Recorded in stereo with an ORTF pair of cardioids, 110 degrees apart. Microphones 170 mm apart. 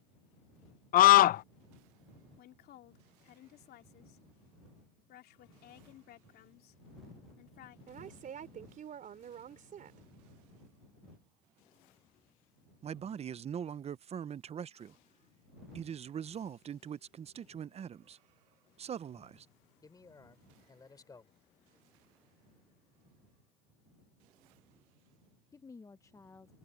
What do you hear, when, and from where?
0.9 s a scream: 60° left
2.4 s a woman speaking: 70° left
7.9 s a woman speaking: 55° right
12.8 s a man speaking: 40° right
19.8 s a man speaking: 20° left
25.5 s a woman speaking: 20° left